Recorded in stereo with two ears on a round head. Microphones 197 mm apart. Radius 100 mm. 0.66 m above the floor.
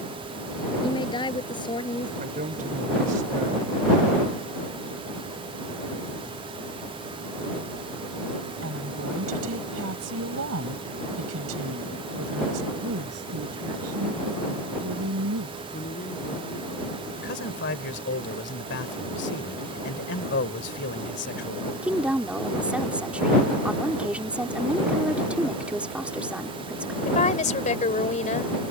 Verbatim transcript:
You may die with the sword in you. I don't understand. And I'm going to take Patsy along, he continued, with an excuse the attraction of the unique in the real. Cousin five years older was in the bathroom receiving, and M O was feeling his sexual love. King Domhnall in the seventh century, on one occasion sent a many-colored tunic to his foster son, Prince Goodwin. Goodbye, Miss Rebecca Rowena.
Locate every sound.
0.8 s a woman speaking: 20° left (ahead or behind)
2.2 s a man speaking: 40° right (ahead or behind)
8.6 s a woman speaking: 70° right (ahead or behind)
12.8 s a woman speaking: 70° right (ahead or behind)
15.7 s a man speaking: 35° left (ahead or behind)
17.2 s a man speaking: 50° left (ahead or behind)
21.8 s a woman speaking: 5° right (ahead or behind)
27.1 s a woman speaking: 35° left (ahead or behind)